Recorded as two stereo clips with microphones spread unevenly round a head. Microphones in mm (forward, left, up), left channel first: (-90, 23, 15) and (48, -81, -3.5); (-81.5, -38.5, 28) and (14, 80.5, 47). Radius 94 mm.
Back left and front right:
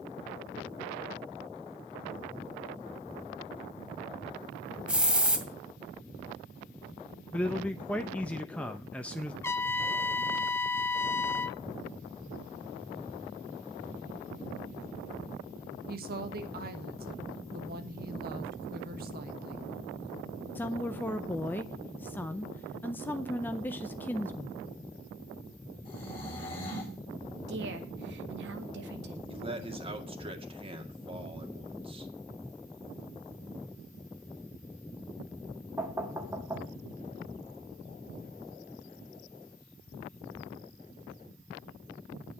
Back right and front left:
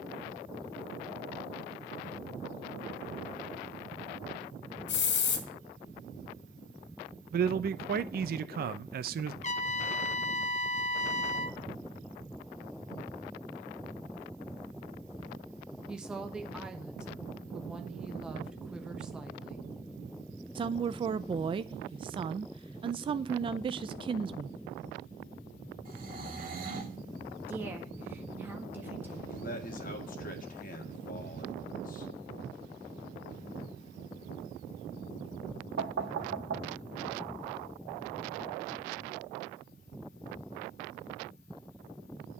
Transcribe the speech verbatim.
But it'll be quite easy to come as soon as... He saw the eyelids of the one he loved quiver slightly. Some were for a boy, his son, and some for an ambitious kinsman. Dear, and how different it is. Let his outstretched hand fall at once.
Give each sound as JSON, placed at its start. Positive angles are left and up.
{"t": 4.9, "sound": "a hiss", "azimuth_deg": -120, "distance_m": 2.0}
{"t": 7.3, "sound": "a man speaking", "azimuth_deg": 55, "distance_m": 0.7}
{"t": 9.4, "sound": "a trumpet", "azimuth_deg": -140, "distance_m": 0.8}
{"t": 15.9, "sound": "a woman speaking", "azimuth_deg": -35, "distance_m": 1.3}
{"t": 20.6, "sound": "a woman speaking", "azimuth_deg": 65, "distance_m": 0.5}
{"t": 25.9, "sound": "snoring", "azimuth_deg": 80, "distance_m": 3.5}
{"t": 27.5, "sound": "a woman speaking", "azimuth_deg": -30, "distance_m": 1.7}
{"t": 29.3, "sound": "a man speaking", "azimuth_deg": -95, "distance_m": 2.0}
{"t": 35.8, "sound": "knocking", "azimuth_deg": 45, "distance_m": 1.1}